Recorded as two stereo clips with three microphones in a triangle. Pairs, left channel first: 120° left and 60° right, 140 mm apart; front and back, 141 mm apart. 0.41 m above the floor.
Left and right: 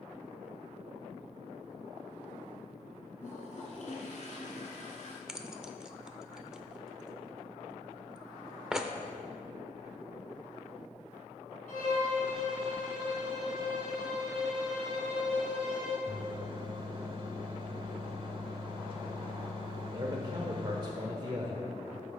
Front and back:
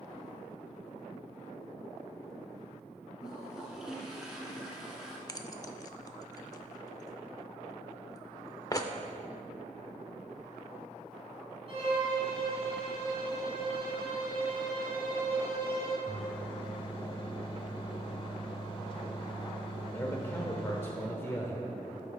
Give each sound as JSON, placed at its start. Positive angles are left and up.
{"t": 3.2, "sound": "a toilet flushing", "azimuth_deg": 95, "distance_m": 1.9}
{"t": 5.3, "sound": "keys jangling", "azimuth_deg": 20, "distance_m": 0.6}
{"t": 11.7, "sound": "a violin", "azimuth_deg": 130, "distance_m": 3.0}
{"t": 16.1, "sound": "a microwave", "azimuth_deg": -30, "distance_m": 1.0}
{"t": 19.9, "sound": "a man speaking", "azimuth_deg": -55, "distance_m": 0.9}